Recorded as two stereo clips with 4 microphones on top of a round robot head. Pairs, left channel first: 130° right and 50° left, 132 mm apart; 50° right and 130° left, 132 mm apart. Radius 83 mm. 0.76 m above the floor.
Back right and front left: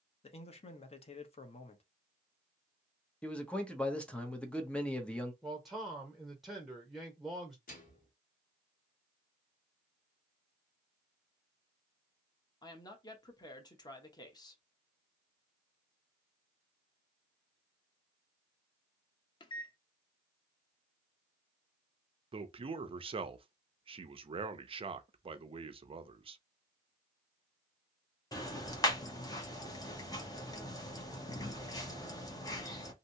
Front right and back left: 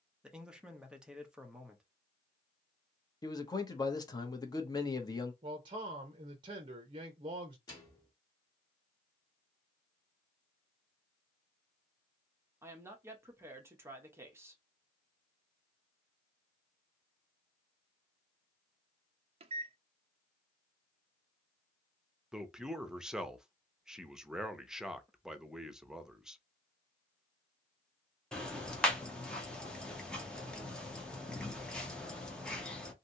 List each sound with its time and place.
0.2 s a man speaking: 150° right, 0.9 m
3.2 s a man speaking: 55° right, 0.9 m
5.4 s a man speaking: 140° left, 0.8 m
7.7 s a microwave: 115° right, 1.6 m
12.6 s a woman speaking: 170° right, 1.1 m
19.4 s a microwave: 175° left, 0.6 m
22.3 s a man speaking: 45° left, 0.6 m
28.3 s ticking: 125° right, 1.2 m